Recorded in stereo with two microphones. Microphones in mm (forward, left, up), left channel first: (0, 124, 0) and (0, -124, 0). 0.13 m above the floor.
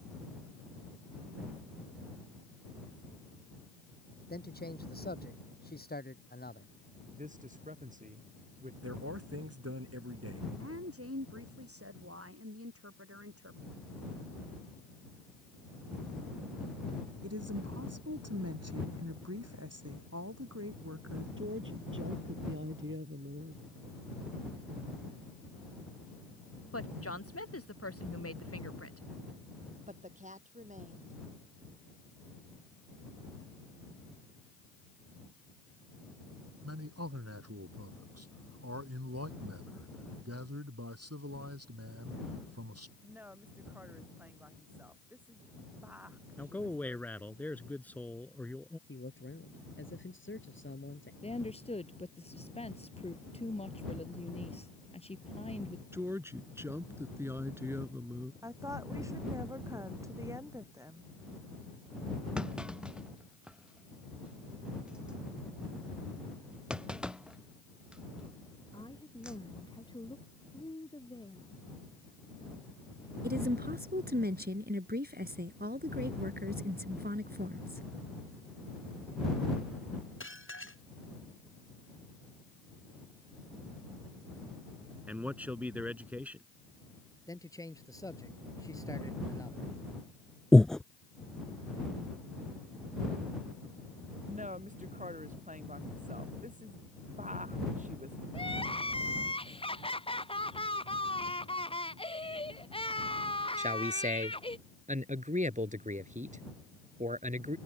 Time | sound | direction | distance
4.3 | a man speaking | 40° left (ahead or behind) | ?
7.1 | a man speaking | 30° right (ahead or behind) | ?
8.8 | a man speaking | 70° right (ahead or behind) | ?
10.6 | a woman speaking | 65° right (ahead or behind) | ?
17.2 | a woman speaking | 80° right | ?
21.4 | a woman speaking | 55° right (ahead or behind) | ?
26.7 | a woman speaking | 70° left (ahead or behind) | ?
29.9 | a woman speaking | 30° right (ahead or behind) | ?
36.6 | a man speaking | 75° right (ahead or behind) | ?
43.0 | a woman speaking | 5° right (ahead or behind) | ?
46.4 | a man speaking | 5° left (ahead or behind) | ?
48.9 | a man speaking | 50° left (ahead or behind) | ?
51.2 | a woman speaking | 25° left (ahead or behind) | ?
55.9 | a woman speaking | 10° right (ahead or behind) | ?
58.4 | a woman speaking | 10° right (ahead or behind) | ?
62.4 | a clunk | 5° right (ahead or behind) | ?
68.7 | a woman speaking | 20° left (ahead or behind) | ?
73.2 | a woman speaking | 40° right (ahead or behind) | ?
80.2 | dishes clattering | 55° left (ahead or behind) | ?
85.1 | a man speaking | 5° right (ahead or behind) | ?
87.3 | a man speaking | 15° left (ahead or behind) | ?
90.5 | breathing | centre (ahead or behind) | ?
94.2 | a woman speaking | 30° right (ahead or behind) | ?
98.3 | crying | 20° left (ahead or behind) | ?
103.6 | a man speaking | 30° right (ahead or behind) | ?